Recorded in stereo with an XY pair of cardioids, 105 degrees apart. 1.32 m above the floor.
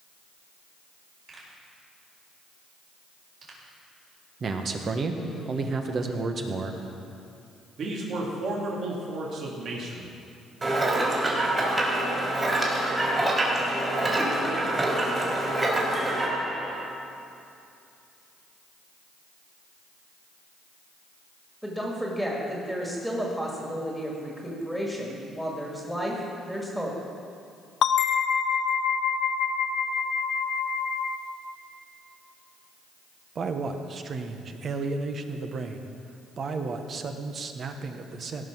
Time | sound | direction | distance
1.3 | a pop | 45° right | 4 m
4.4 | a man speaking | 45° right | 1.2 m
7.8 | a man speaking | 55° right | 2 m
10.6 | dishes clattering | 25° right | 3.5 m
21.6 | a woman speaking | 5° right | 2 m
27.8 | a bell | 65° left | 0.7 m
33.4 | a man speaking | 50° right | 1.0 m